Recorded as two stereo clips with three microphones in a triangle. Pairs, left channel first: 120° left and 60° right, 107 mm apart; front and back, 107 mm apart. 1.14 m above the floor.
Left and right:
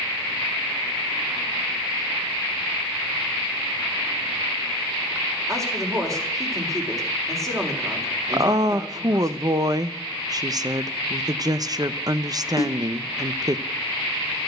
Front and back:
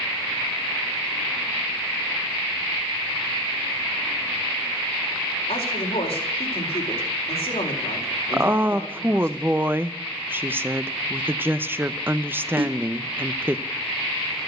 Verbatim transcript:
As for the horse, he can keep it and sit on the cart. Ah, poor boy, she said, with a gesture of understanding and pity.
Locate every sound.
5.5 s a man speaking: straight ahead, 3.5 m
8.3 s a woman speaking: 110° right, 0.7 m
12.6 s a snare drum: 170° left, 1.3 m